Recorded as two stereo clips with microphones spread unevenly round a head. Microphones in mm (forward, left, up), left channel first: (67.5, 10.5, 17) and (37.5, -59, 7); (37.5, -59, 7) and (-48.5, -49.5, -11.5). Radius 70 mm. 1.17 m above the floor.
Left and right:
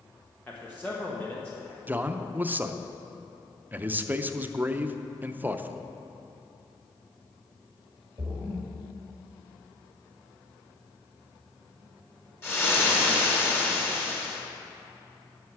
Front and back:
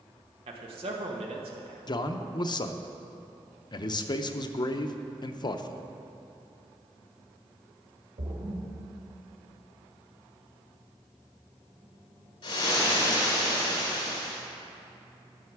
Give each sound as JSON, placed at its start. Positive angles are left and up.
{"t": 0.5, "sound": "a man speaking", "azimuth_deg": 150, "distance_m": 1.2}
{"t": 1.9, "sound": "a man speaking", "azimuth_deg": -45, "distance_m": 0.7}
{"t": 8.2, "sound": "a splash", "azimuth_deg": 180, "distance_m": 1.9}
{"t": 12.4, "sound": "frying", "azimuth_deg": 10, "distance_m": 2.5}